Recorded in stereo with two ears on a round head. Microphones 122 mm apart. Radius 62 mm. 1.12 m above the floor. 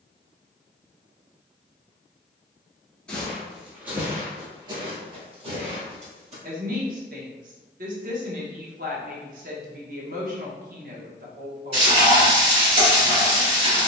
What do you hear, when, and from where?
3.1 s footsteps: 10° left (ahead or behind), 1.1 m; by 6.3 s 55° right (ahead or behind), 1.9 m
6.4 s a woman speaking: 70° right (ahead or behind), 0.8 m
11.7 s frying: 50° right (ahead or behind), 1.7 m